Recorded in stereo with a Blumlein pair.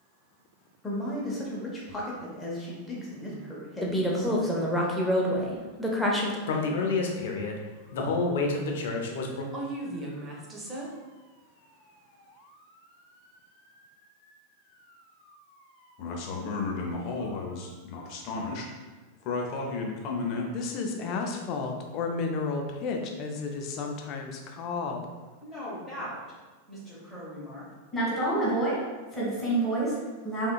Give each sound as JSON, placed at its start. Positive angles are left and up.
{"t": 0.8, "sound": "a man speaking", "azimuth_deg": 15, "distance_m": 1.2}
{"t": 3.8, "sound": "a woman speaking", "azimuth_deg": 0, "distance_m": 0.8}
{"t": 6.5, "sound": "a man speaking", "azimuth_deg": 55, "distance_m": 0.7}
{"t": 9.5, "sound": "a woman speaking", "azimuth_deg": -15, "distance_m": 1.0}
{"t": 16.0, "sound": "a man speaking", "azimuth_deg": 40, "distance_m": 0.8}
{"t": 20.5, "sound": "a woman speaking", "azimuth_deg": 40, "distance_m": 0.6}
{"t": 25.4, "sound": "a woman speaking", "azimuth_deg": -5, "distance_m": 1.6}
{"t": 27.9, "sound": "a woman speaking", "azimuth_deg": 15, "distance_m": 2.0}